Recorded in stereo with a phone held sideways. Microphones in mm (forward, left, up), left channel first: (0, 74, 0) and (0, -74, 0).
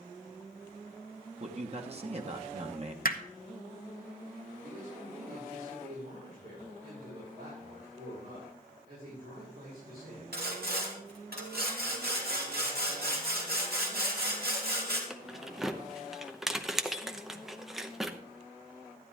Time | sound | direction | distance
1.4 | a man speaking | 45° right (ahead or behind) | 1.2 m
3.0 | hammering | 65° left (ahead or behind) | 1.0 m
4.6 | a man speaking | 80° right | 6.5 m
10.3 | sawing | 90° right | 2.5 m
15.1 | keys jangling | centre (ahead or behind) | 0.7 m